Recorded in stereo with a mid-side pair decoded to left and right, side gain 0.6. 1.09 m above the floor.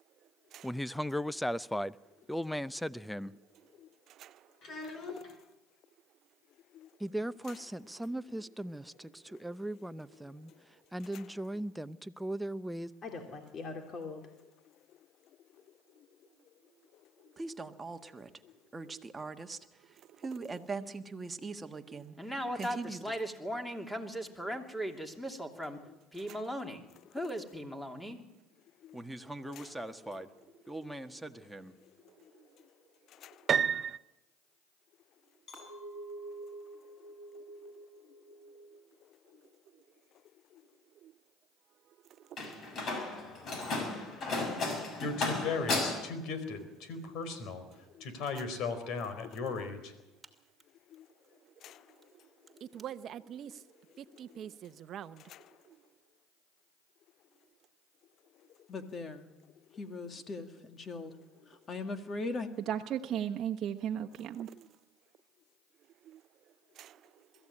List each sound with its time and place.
0.6 s a man speaking: 5° left, 0.6 m
4.6 s a child speaking: 45° left, 8 m
7.0 s a woman speaking: 5° right, 0.7 m
13.0 s a woman speaking: 40° left, 2.5 m
17.4 s a woman speaking: 20° right, 1.5 m
22.2 s a man speaking: 5° left, 3 m
28.9 s a man speaking: 5° right, 1.5 m
33.5 s a piano: 40° right, 0.6 m
35.5 s a clink: 30° left, 7.5 m
42.4 s a door slam: 45° left, 7 m
45.0 s a man speaking: 60° left, 4 m
50.2 s a crack: 10° right, 2.5 m
52.6 s a woman speaking: 50° right, 0.9 m
58.7 s a woman speaking: 35° left, 2.5 m
62.6 s a woman speaking: 50° right, 1.2 m